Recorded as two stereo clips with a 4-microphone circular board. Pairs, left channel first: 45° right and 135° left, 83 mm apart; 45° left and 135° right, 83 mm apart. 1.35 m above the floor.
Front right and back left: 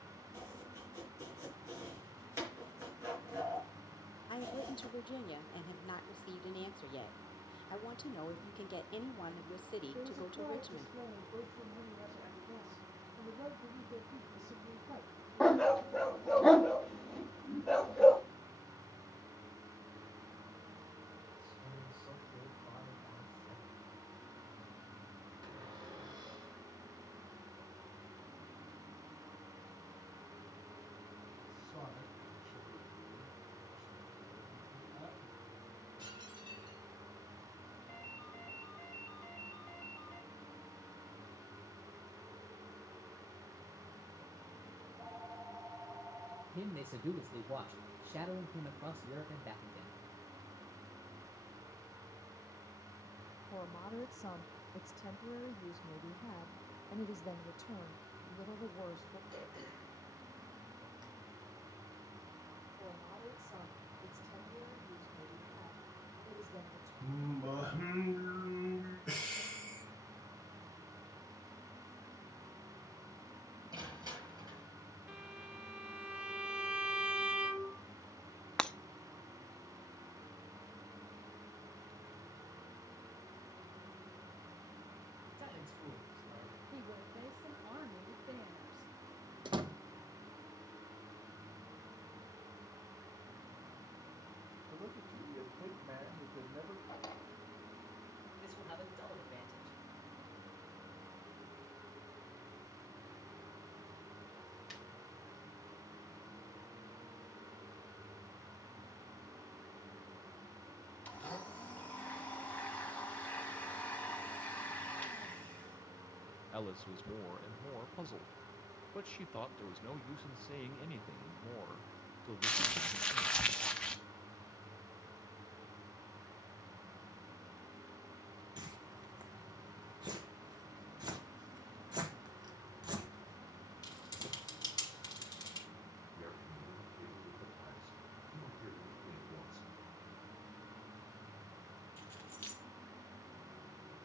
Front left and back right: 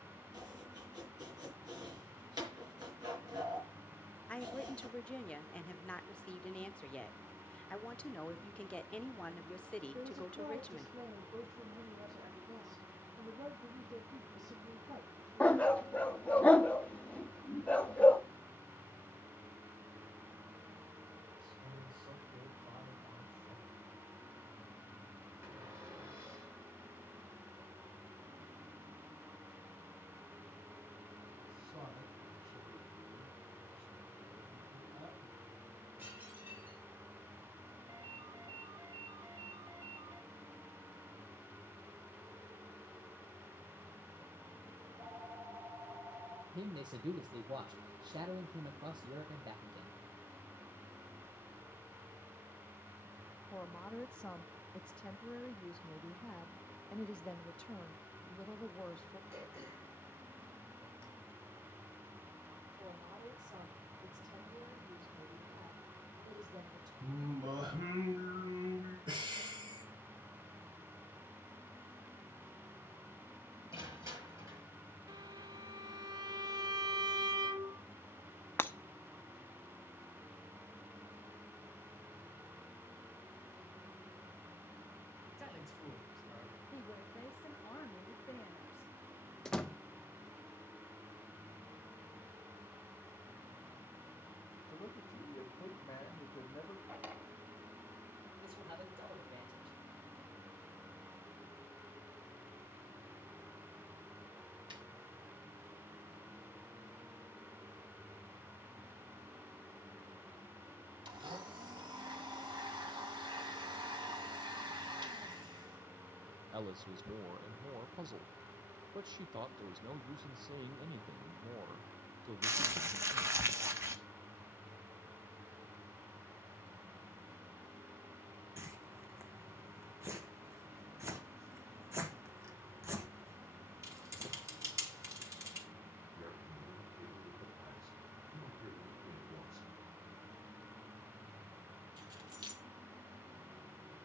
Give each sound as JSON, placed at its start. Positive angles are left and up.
{"t": 0.3, "sound": "chopping", "azimuth_deg": -170, "distance_m": 5.5}
{"t": 4.3, "sound": "a woman speaking", "azimuth_deg": -30, "distance_m": 0.8}
{"t": 9.9, "sound": "a woman speaking", "azimuth_deg": -175, "distance_m": 2.5}
{"t": 15.4, "sound": "a dog barking", "azimuth_deg": 25, "distance_m": 0.8}
{"t": 21.3, "sound": "a man speaking", "azimuth_deg": -125, "distance_m": 4.5}
{"t": 25.4, "sound": "a cupboard door", "azimuth_deg": 165, "distance_m": 4.5}
{"t": 31.5, "sound": "a man speaking", "azimuth_deg": -140, "distance_m": 7.0}
{"t": 36.0, "sound": "dishes clattering", "azimuth_deg": 160, "distance_m": 4.0}
{"t": 37.9, "sound": "a ringtone", "azimuth_deg": -115, "distance_m": 3.5}
{"t": 44.8, "sound": "a phone ringing", "azimuth_deg": -170, "distance_m": 5.0}
{"t": 46.5, "sound": "a man speaking", "azimuth_deg": -160, "distance_m": 1.2}
{"t": 53.5, "sound": "a woman speaking", "azimuth_deg": -25, "distance_m": 0.6}
{"t": 59.3, "sound": "throat clearing", "azimuth_deg": 165, "distance_m": 4.5}
{"t": 62.8, "sound": "a woman speaking", "azimuth_deg": -170, "distance_m": 5.0}
{"t": 67.0, "sound": "singing", "azimuth_deg": -165, "distance_m": 4.0}
{"t": 69.1, "sound": "breathing", "azimuth_deg": -125, "distance_m": 3.0}
{"t": 73.7, "sound": "crushing", "azimuth_deg": 175, "distance_m": 8.0}
{"t": 75.1, "sound": "a violin", "azimuth_deg": -150, "distance_m": 0.9}
{"t": 78.6, "sound": "breaking glass", "azimuth_deg": 25, "distance_m": 0.6}
{"t": 85.4, "sound": "a man speaking", "azimuth_deg": 135, "distance_m": 2.5}
{"t": 86.7, "sound": "a woman speaking", "azimuth_deg": 105, "distance_m": 1.4}
{"t": 89.5, "sound": "a door slam", "azimuth_deg": 125, "distance_m": 0.8}
{"t": 94.7, "sound": "a man speaking", "azimuth_deg": 95, "distance_m": 2.0}
{"t": 96.9, "sound": "a drawer", "azimuth_deg": -70, "distance_m": 1.6}
{"t": 98.4, "sound": "a man speaking", "azimuth_deg": -140, "distance_m": 5.0}
{"t": 104.7, "sound": "breaking glass", "azimuth_deg": -135, "distance_m": 4.0}
{"t": 111.0, "sound": "a blender", "azimuth_deg": -115, "distance_m": 1.8}
{"t": 116.5, "sound": "a man speaking", "azimuth_deg": -120, "distance_m": 0.6}
{"t": 122.4, "sound": "crumpling", "azimuth_deg": -110, "distance_m": 0.9}
{"t": 128.6, "sound": "a whoosh", "azimuth_deg": 170, "distance_m": 1.6}
{"t": 133.8, "sound": "typing on a keyboard", "azimuth_deg": -85, "distance_m": 2.5}
{"t": 136.1, "sound": "a man speaking", "azimuth_deg": 175, "distance_m": 5.0}
{"t": 142.0, "sound": "keys jangling", "azimuth_deg": -105, "distance_m": 2.5}